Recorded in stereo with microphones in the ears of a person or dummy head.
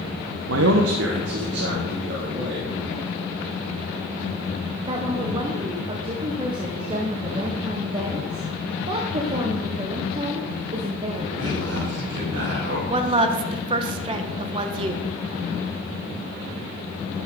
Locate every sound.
0.5 s a man speaking: 75° right (ahead or behind), 0.9 m; by 2.7 s 60° right (ahead or behind), 2.5 m
4.8 s a woman speaking: 30° right (ahead or behind), 1.0 m
11.3 s a man speaking: 70° right (ahead or behind), 3.5 m
12.9 s a woman speaking: 25° right (ahead or behind), 0.8 m